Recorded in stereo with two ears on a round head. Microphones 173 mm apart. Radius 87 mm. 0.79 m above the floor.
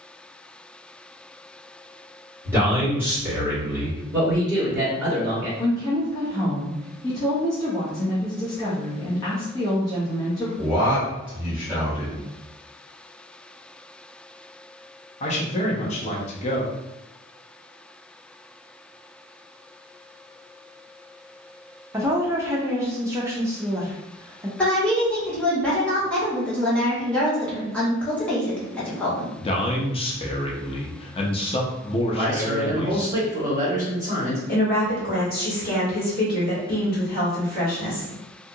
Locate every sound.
2.5 s a man speaking: 15° right (ahead or behind), 1.7 m
4.1 s a man speaking: 10° right (ahead or behind), 1.7 m
5.6 s a woman speaking: 20° left (ahead or behind), 0.8 m
10.6 s a man speaking: 5° right (ahead or behind), 1.8 m
15.2 s a man speaking: 35° left (ahead or behind), 0.9 m
21.9 s a woman speaking: 15° right (ahead or behind), 0.6 m
24.6 s a woman speaking: 5° left (ahead or behind), 1.2 m
29.4 s a man speaking: 30° left (ahead or behind), 0.5 m
32.1 s a man speaking: 20° right (ahead or behind), 1.5 m
34.5 s a woman speaking: 55° left (ahead or behind), 1.5 m